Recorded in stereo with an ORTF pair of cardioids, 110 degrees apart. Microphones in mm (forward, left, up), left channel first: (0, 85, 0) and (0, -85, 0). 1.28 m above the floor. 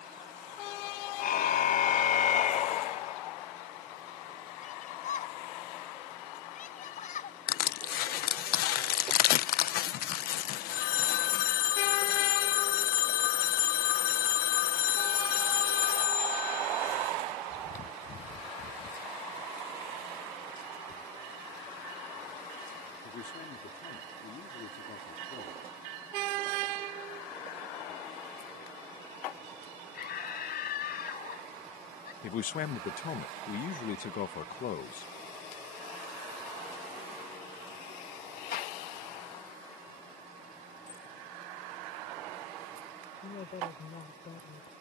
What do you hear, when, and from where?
1.2 s a car horn: 55° left; by 3.2 s 45° left
4.6 s a shout: 50° left
7.5 s crushing: 70° left
10.7 s a phone ringing: 70° left
17.5 s chewing: 55° left
23.0 s a man speaking: 55° left
29.9 s a scream: 60° left
32.2 s a man speaking: 55° left
38.5 s a gunshot: 65° left
40.9 s a bicycle bell: 55° left
43.2 s a woman speaking: 45° left